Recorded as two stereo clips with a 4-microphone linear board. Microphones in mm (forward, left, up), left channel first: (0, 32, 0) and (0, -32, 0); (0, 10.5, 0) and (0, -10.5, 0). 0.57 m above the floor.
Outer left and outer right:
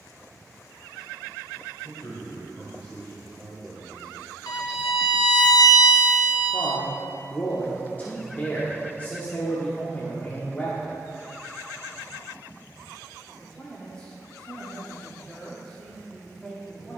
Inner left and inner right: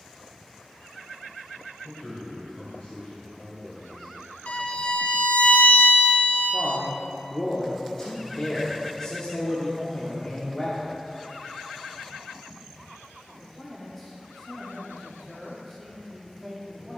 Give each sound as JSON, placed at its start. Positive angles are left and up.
{"t": 1.8, "sound": "a man speaking", "side_deg": 70, "distance_m": 2.0}
{"t": 4.5, "sound": "a violin", "side_deg": 80, "distance_m": 0.6}
{"t": 6.5, "sound": "a man speaking", "side_deg": 30, "distance_m": 1.0}
{"t": 13.3, "sound": "a man speaking", "side_deg": 15, "distance_m": 1.2}